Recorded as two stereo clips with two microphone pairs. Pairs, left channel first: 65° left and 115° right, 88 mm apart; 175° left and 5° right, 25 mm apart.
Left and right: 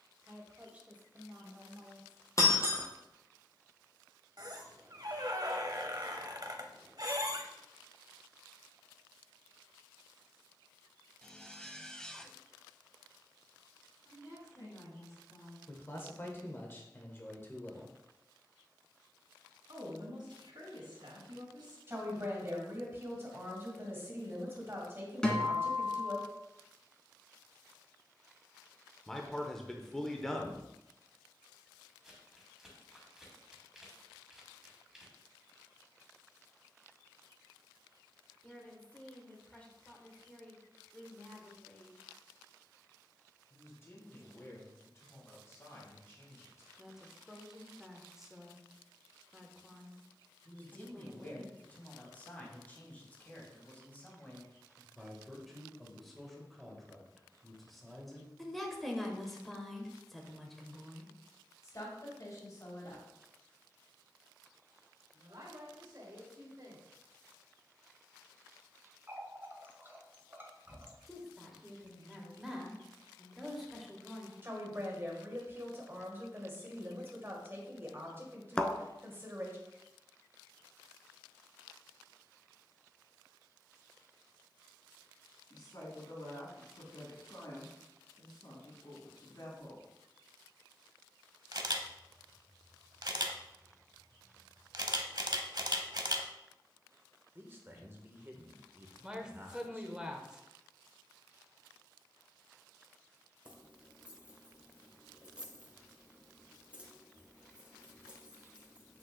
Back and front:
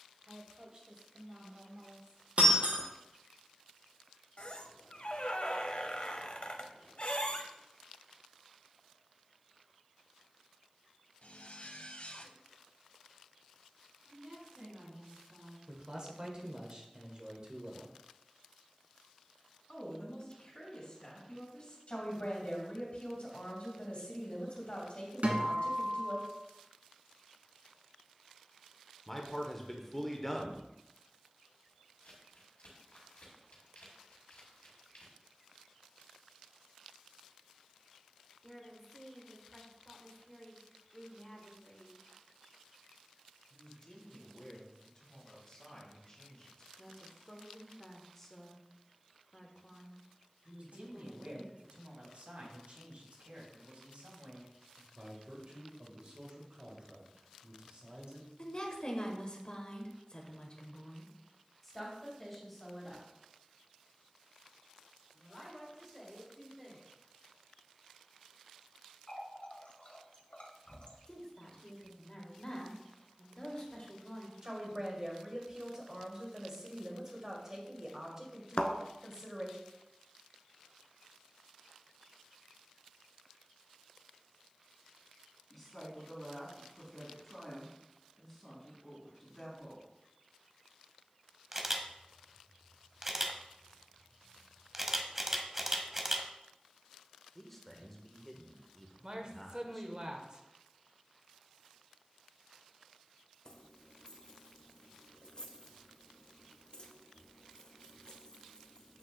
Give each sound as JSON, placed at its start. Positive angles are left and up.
{"t": 0.3, "sound": "a woman speaking", "azimuth_deg": -45, "distance_m": 1.8}
{"t": 2.4, "sound": "breaking glass", "azimuth_deg": 15, "distance_m": 1.7}
{"t": 4.4, "sound": "a squeak", "azimuth_deg": -150, "distance_m": 0.8}
{"t": 11.2, "sound": "a zipper", "azimuth_deg": 145, "distance_m": 0.5}
{"t": 14.1, "sound": "a woman speaking", "azimuth_deg": 35, "distance_m": 3.5}
{"t": 15.7, "sound": "a man speaking", "azimuth_deg": 25, "distance_m": 1.1}
{"t": 19.7, "sound": "a woman speaking", "azimuth_deg": -135, "distance_m": 2.5}
{"t": 21.9, "sound": "a woman speaking", "azimuth_deg": -170, "distance_m": 2.5}
{"t": 25.2, "sound": "a guitar", "azimuth_deg": -15, "distance_m": 1.5}
{"t": 29.1, "sound": "a man speaking", "azimuth_deg": 140, "distance_m": 0.8}
{"t": 32.0, "sound": "crumpling", "azimuth_deg": 160, "distance_m": 2.5}
{"t": 38.4, "sound": "a woman speaking", "azimuth_deg": 125, "distance_m": 1.5}
{"t": 43.5, "sound": "a man speaking", "azimuth_deg": 120, "distance_m": 2.5}
{"t": 46.8, "sound": "a woman speaking", "azimuth_deg": 175, "distance_m": 0.9}
{"t": 50.5, "sound": "a man speaking", "azimuth_deg": 0, "distance_m": 2.5}
{"t": 55.0, "sound": "a man speaking", "azimuth_deg": -25, "distance_m": 1.9}
{"t": 58.4, "sound": "a woman speaking", "azimuth_deg": 150, "distance_m": 1.1}
{"t": 61.6, "sound": "a woman speaking", "azimuth_deg": 100, "distance_m": 2.5}
{"t": 65.1, "sound": "a woman speaking", "azimuth_deg": -85, "distance_m": 1.8}
{"t": 69.1, "sound": "a running tap", "azimuth_deg": -175, "distance_m": 1.3}
{"t": 71.1, "sound": "a woman speaking", "azimuth_deg": 155, "distance_m": 1.7}
{"t": 74.4, "sound": "a woman speaking", "azimuth_deg": -65, "distance_m": 1.9}
{"t": 78.6, "sound": "a thud", "azimuth_deg": 145, "distance_m": 0.6}
{"t": 85.5, "sound": "a woman speaking", "azimuth_deg": 95, "distance_m": 3.5}
{"t": 91.5, "sound": "a camera shutter", "azimuth_deg": -85, "distance_m": 0.7}
{"t": 97.3, "sound": "a man speaking", "azimuth_deg": -125, "distance_m": 1.1}
{"t": 99.0, "sound": "a man speaking", "azimuth_deg": -40, "distance_m": 0.9}
{"t": 103.5, "sound": "keys jangling", "azimuth_deg": 175, "distance_m": 1.1}